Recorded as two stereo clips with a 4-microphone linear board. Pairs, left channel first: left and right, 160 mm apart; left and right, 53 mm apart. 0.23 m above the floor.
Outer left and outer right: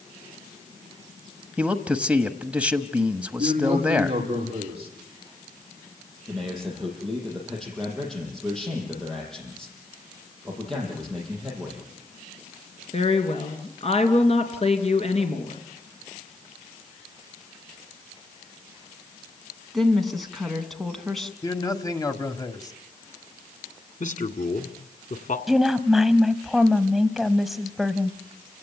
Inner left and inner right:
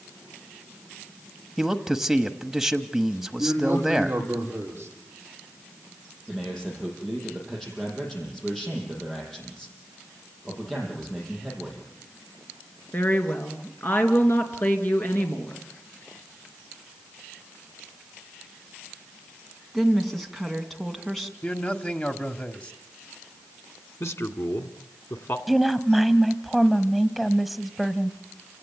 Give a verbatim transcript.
He looked to see if the dish of beans was still there. The mayor said hopefully that the Petrograd regiments were ashamed of their actions. Propaganda was making headway. Very well. I will not plague you anymore. Then Missus Cutter told her story. Fear nothing, our brothers. Mister Gould, the father... Do not mind my poor Mamenka, Missus Burden.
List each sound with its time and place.
1.6 s a man speaking: 10° right (ahead or behind), 1.1 m
3.4 s a man speaking: 40° right (ahead or behind), 7.5 m
6.3 s a man speaking: 5° left (ahead or behind), 9 m
12.9 s a woman speaking: 45° left (ahead or behind), 3.5 m
19.7 s a woman speaking: centre (ahead or behind), 2.5 m
21.4 s a man speaking: 25° left (ahead or behind), 1.2 m
24.0 s a man speaking: 60° left (ahead or behind), 1.9 m
25.5 s a woman speaking: centre (ahead or behind), 1.0 m